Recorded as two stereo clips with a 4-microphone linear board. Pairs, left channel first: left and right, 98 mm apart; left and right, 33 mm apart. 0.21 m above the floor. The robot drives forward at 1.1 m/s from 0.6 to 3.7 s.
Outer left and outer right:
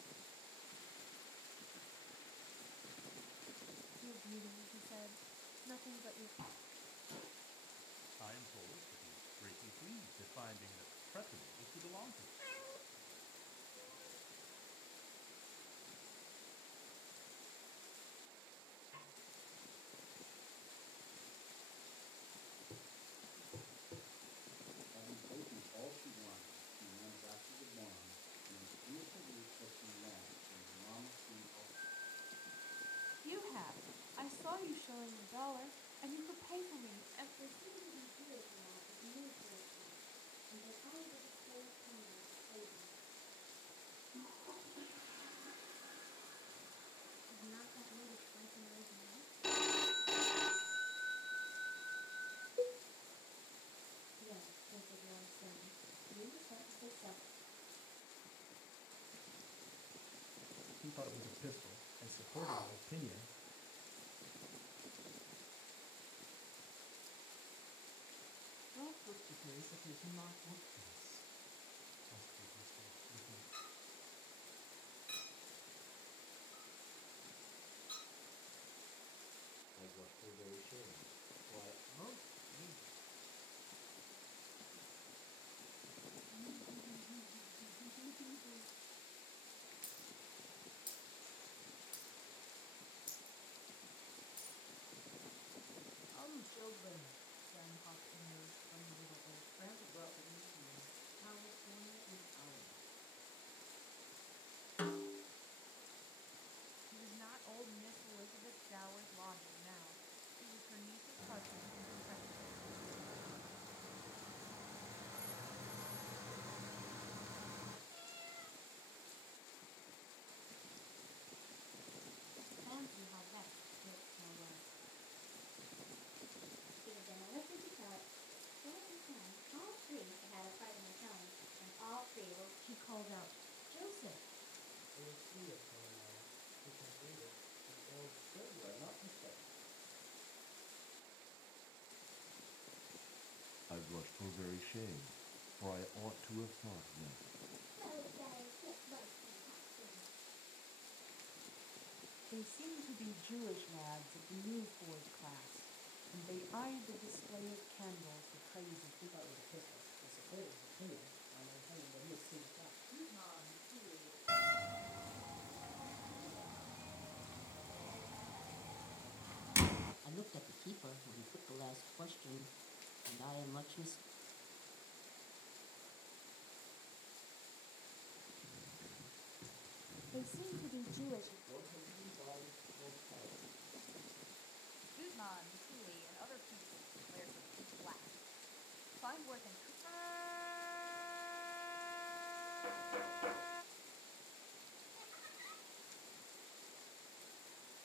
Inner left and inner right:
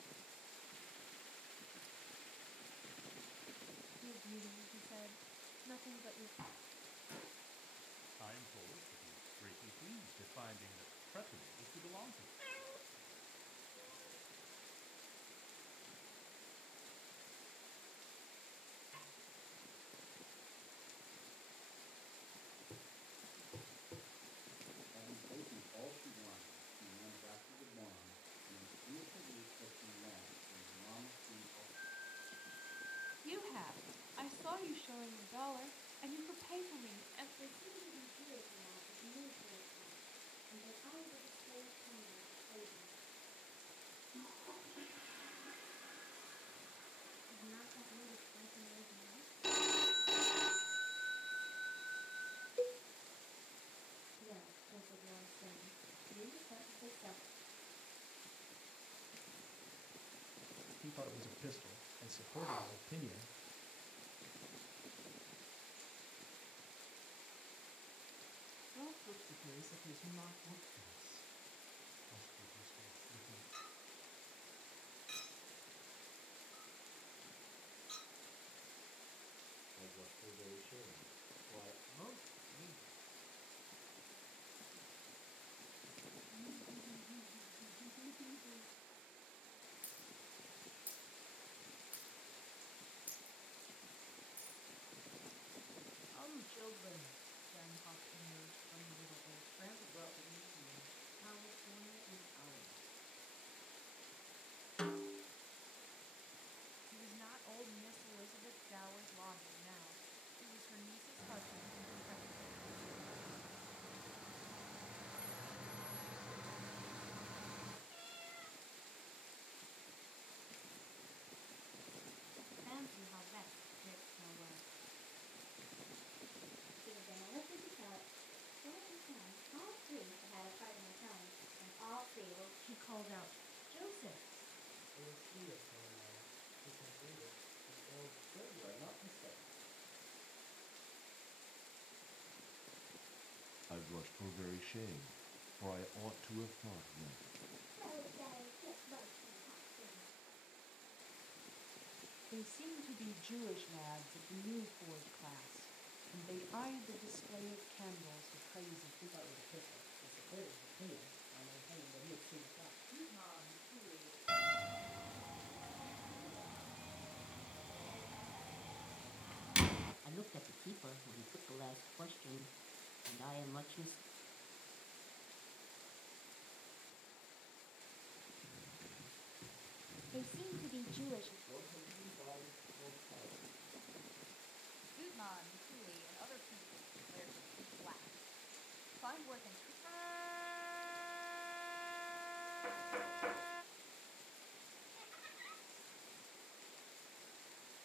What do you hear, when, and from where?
4.0 s a woman speaking: 20° right (ahead or behind), 1.0 m
6.4 s a door slam: 70° right (ahead or behind), 3.5 m
8.2 s a man speaking: 20° left (ahead or behind), 1.1 m
12.4 s a cat meowing: 25° left (ahead or behind), 1.1 m
18.9 s a snare drum: 30° right (ahead or behind), 7.5 m
22.7 s a thud: 75° right (ahead or behind), 3.5 m
24.9 s a man speaking: 5° left (ahead or behind), 6.5 m
31.7 s a flute: 40° right (ahead or behind), 1.6 m
33.2 s a woman speaking: 30° right (ahead or behind), 1.2 m
37.4 s a woman speaking: 70° right (ahead or behind), 3.5 m
44.1 s a toilet flushing: 40° right (ahead or behind), 7.5 m
47.3 s a woman speaking: 15° left (ahead or behind), 3.5 m
49.4 s a phone ringing: centre (ahead or behind), 0.8 m
52.6 s a cowbell: 60° right (ahead or behind), 0.6 m
54.2 s a woman speaking: 55° right (ahead or behind), 6 m
60.8 s a man speaking: 20° right (ahead or behind), 1.0 m
62.3 s a whoosh: 45° left (ahead or behind), 0.6 m
68.8 s a woman speaking: 10° left (ahead or behind), 1.7 m
70.4 s a man speaking: 30° right (ahead or behind), 1.9 m
73.5 s a clink: 20° left (ahead or behind), 3.5 m
79.8 s a man speaking: 20° left (ahead or behind), 4.5 m
81.9 s a man speaking: 30° left (ahead or behind), 1.7 m
86.3 s laughter: 50° left (ahead or behind), 2 m
89.8 s a dropped coin: 55° right (ahead or behind), 5 m
96.1 s a woman speaking: 40° left (ahead or behind), 1.3 m
99.6 s a woman speaking: 30° left (ahead or behind), 2.5 m
104.8 s a snare drum: 20° left (ahead or behind), 2.5 m
106.9 s a woman speaking: 10° right (ahead or behind), 1.2 m
111.2 s a squeak: 30° right (ahead or behind), 3 m
117.9 s a cat meowing: 40° right (ahead or behind), 8 m
122.7 s a woman speaking: 50° right (ahead or behind), 1.8 m
126.9 s a woman speaking: 5° right (ahead or behind), 4.5 m
132.6 s a woman speaking: 40° left (ahead or behind), 1.8 m
134.9 s a man speaking: 15° left (ahead or behind), 6.5 m
138.2 s a man speaking: 10° right (ahead or behind), 6.5 m
143.7 s a man speaking: 25° left (ahead or behind), 1.1 m
147.8 s a woman speaking: 45° right (ahead or behind), 5.5 m
152.3 s a woman speaking: 20° left (ahead or behind), 1.2 m
159.0 s a man speaking: 55° right (ahead or behind), 4 m
162.9 s a woman speaking: 10° right (ahead or behind), 3 m
164.3 s a door slam: 30° right (ahead or behind), 1.1 m
170.0 s a woman speaking: 50° left (ahead or behind), 1.5 m
173.0 s crushing: 20° right (ahead or behind), 7.5 m
178.4 s cutlery clinking: 30° right (ahead or behind), 1.8 m
180.1 s a woman speaking: 30° left (ahead or behind), 1.2 m
181.5 s a man speaking: 30° right (ahead or behind), 5.5 m
185.0 s a woman speaking: 10° left (ahead or behind), 1.1 m
189.8 s a trumpet: 25° left (ahead or behind), 0.5 m
192.6 s knocking: 70° right (ahead or behind), 5.5 m
194.9 s laughter: 35° right (ahead or behind), 9.5 m